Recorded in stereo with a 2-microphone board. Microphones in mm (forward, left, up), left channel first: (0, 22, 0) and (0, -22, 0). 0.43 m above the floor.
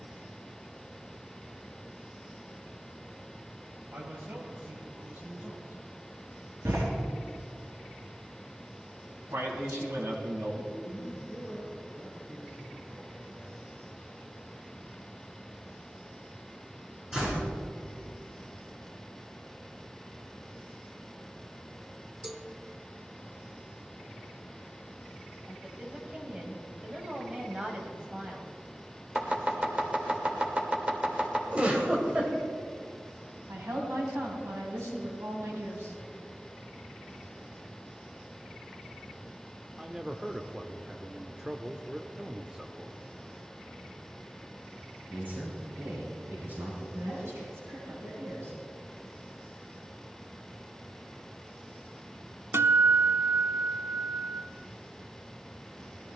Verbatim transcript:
Quietly, she went up and knelt. I never heard of Fleming having any troubles with killing someone. You certainly did, because not the magistrates prick up their ears.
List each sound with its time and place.
3.9 s a man speaking: 50° right (ahead or behind), 2.5 m
6.7 s a door slam: 85° right, 4 m
9.3 s a man speaking: 70° right (ahead or behind), 3 m
10.7 s a man speaking: 15° right (ahead or behind), 4.5 m
17.1 s a door slam: 15° right (ahead or behind), 5 m
22.2 s a cowbell: 5° right (ahead or behind), 0.9 m
25.5 s a woman speaking: 20° right (ahead or behind), 2.5 m
29.1 s chopping: 25° right (ahead or behind), 1.8 m
31.5 s a giggle: 25° right (ahead or behind), 2.5 m
33.5 s a woman speaking: 70° right (ahead or behind), 4 m
39.8 s a man speaking: 15° right (ahead or behind), 0.9 m
45.1 s a man speaking: 40° right (ahead or behind), 5.5 m
46.9 s a woman speaking: 55° right (ahead or behind), 4 m
52.5 s a guitar: 65° right (ahead or behind), 0.7 m